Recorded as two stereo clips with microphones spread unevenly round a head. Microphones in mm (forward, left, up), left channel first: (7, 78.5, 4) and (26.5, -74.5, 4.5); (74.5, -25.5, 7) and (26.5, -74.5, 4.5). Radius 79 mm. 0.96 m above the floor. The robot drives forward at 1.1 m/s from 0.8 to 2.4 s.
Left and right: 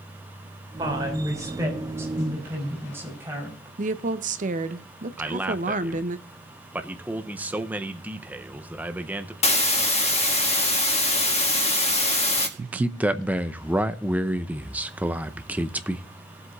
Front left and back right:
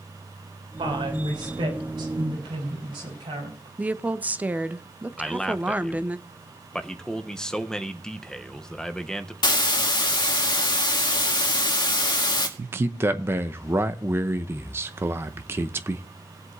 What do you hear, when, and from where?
0.8 s a woman speaking: 150° right, 3.5 m; by 3.7 s 160° right, 5 m
3.8 s a woman speaking: 75° right, 0.8 m
5.2 s a man speaking: 25° right, 0.7 m
9.4 s a hiss: 45° left, 1.7 m
12.6 s a man speaking: 155° right, 0.7 m